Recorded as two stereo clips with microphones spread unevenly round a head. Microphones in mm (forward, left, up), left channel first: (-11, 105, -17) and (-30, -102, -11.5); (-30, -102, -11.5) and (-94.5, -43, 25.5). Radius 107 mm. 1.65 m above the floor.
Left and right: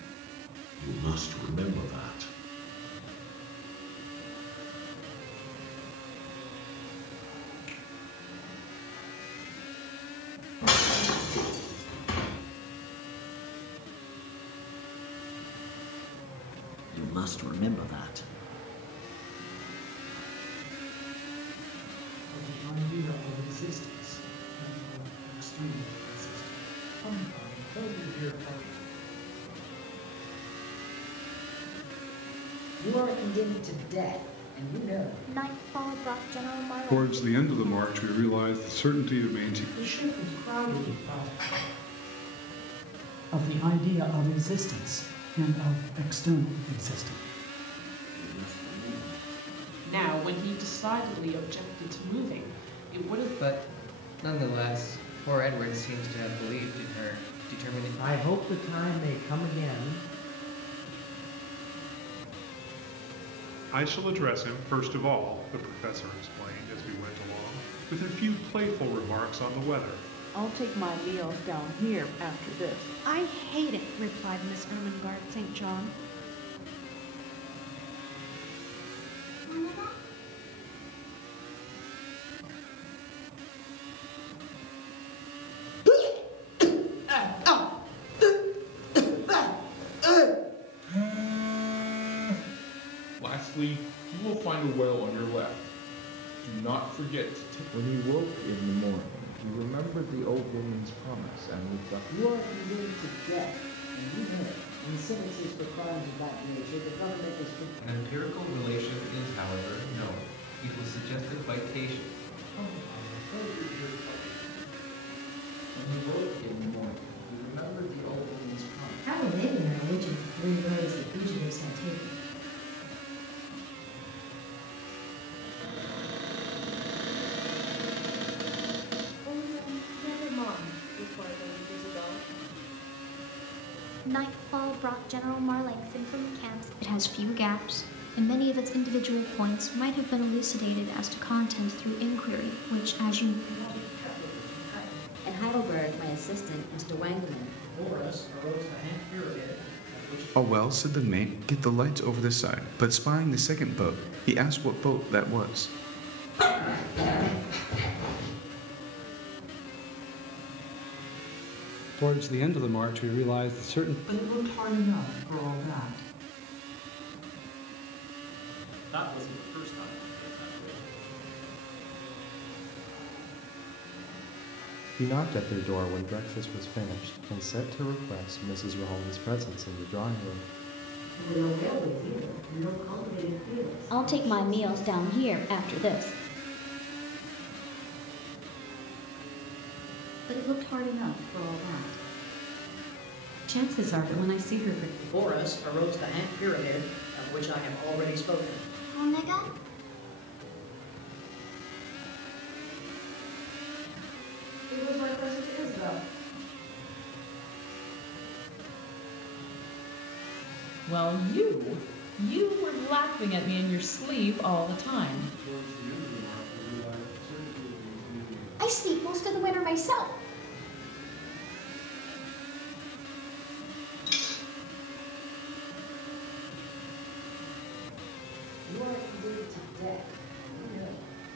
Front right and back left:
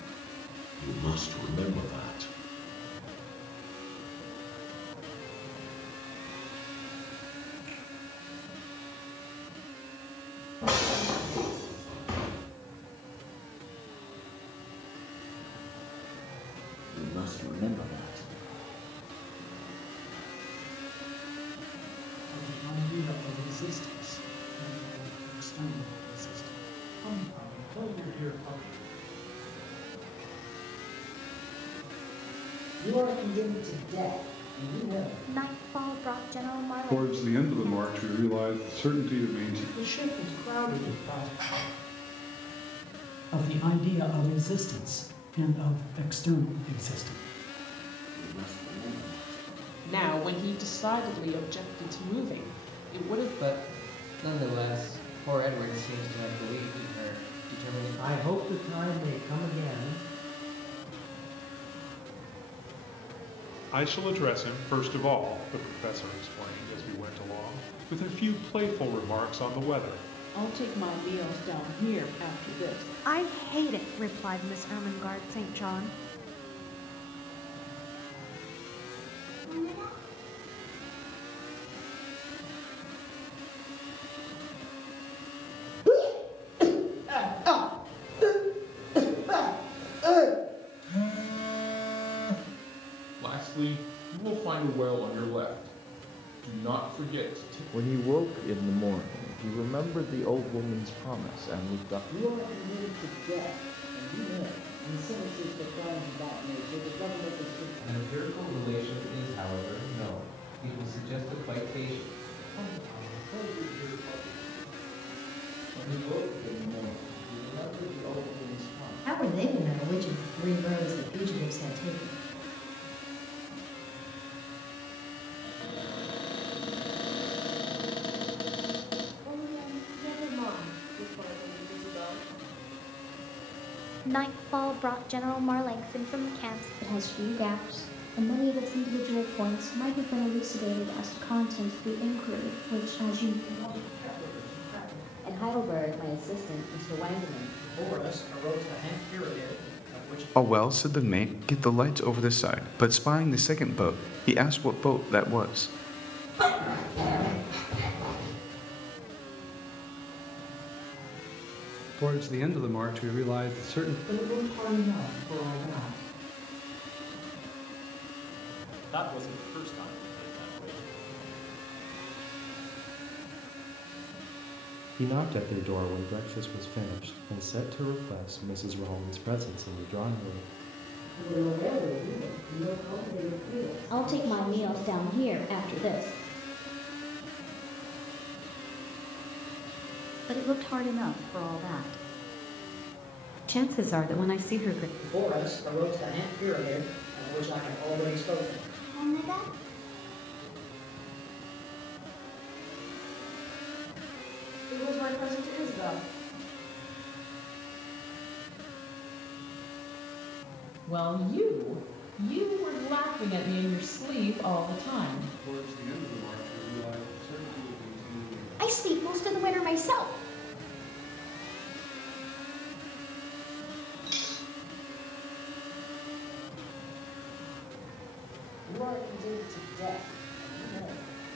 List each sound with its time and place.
0.8 s a man speaking: 65° right, 1.4 m
7.7 s a finger snap: 120° left, 3 m
10.6 s breaking glass: 65° left, 1.5 m
16.9 s a man speaking: 75° left, 0.6 m
22.3 s a man speaking: 90° right, 1.6 m
27.0 s a man speaking: 130° left, 2 m
32.8 s a man speaking: 125° left, 2 m
35.3 s a woman speaking: 175° right, 0.9 m
36.9 s a man speaking: 80° left, 0.8 m
39.8 s a woman speaking: 85° right, 3 m
41.4 s dishes clattering: 150° left, 4.5 m
43.3 s a man speaking: 25° right, 1.0 m
48.1 s a man speaking: 125° right, 5.5 m
49.9 s a woman speaking: 85° right, 1.0 m
53.4 s a man speaking: 130° left, 1.2 m
58.0 s a man speaking: 115° left, 0.8 m
63.7 s a man speaking: 55° right, 0.8 m
70.3 s a woman speaking: 15° right, 0.6 m
73.0 s a woman speaking: 125° right, 0.6 m
79.5 s a woman speaking: 125° left, 0.9 m
85.9 s a shout: 55° left, 1.2 m
90.8 s a phone buzzing: 55° right, 1.0 m
93.2 s a man speaking: 145° left, 0.9 m
97.7 s a man speaking: 130° right, 0.6 m
102.1 s a man speaking: 85° left, 1.0 m
107.8 s a man speaking: 75° left, 2 m
112.5 s a man speaking: 130° left, 4.5 m
115.7 s a man speaking: 90° left, 3.5 m
119.0 s a woman speaking: 140° right, 4.5 m
125.4 s a cupboard door: 55° right, 1.0 m
129.2 s a woman speaking: 155° left, 2.5 m
134.1 s a woman speaking: 120° right, 0.8 m
136.8 s a woman speaking: 60° left, 0.8 m
143.4 s a man speaking: 115° left, 5.5 m
145.2 s a woman speaking: 40° left, 0.8 m
147.6 s a man speaking: 140° right, 4.5 m
150.3 s a man speaking: 130° right, 0.6 m
156.4 s a dog barking: 120° left, 4.5 m
162.0 s a man speaking: 105° left, 0.5 m
164.1 s a woman speaking: 80° left, 1.6 m
168.9 s a man speaking: 80° right, 1.3 m
175.0 s a man speaking: 155° left, 0.6 m
181.2 s a woman speaking: 85° left, 3.5 m
183.9 s a woman speaking: 20° left, 0.7 m
190.3 s a woman speaking: 145° right, 1.1 m
193.5 s a woman speaking: 120° right, 0.8 m
195.0 s a man speaking: 105° left, 1.7 m
198.9 s a woman speaking: 70° left, 1.0 m
204.7 s a woman speaking: 90° right, 3.5 m
210.9 s a woman speaking: 25° left, 0.9 m
215.4 s a man speaking: 115° right, 4.5 m
218.6 s a woman speaking: 170° right, 1.4 m
224.1 s a dropped coin: 110° left, 2.5 m
228.7 s a man speaking: 100° right, 4.5 m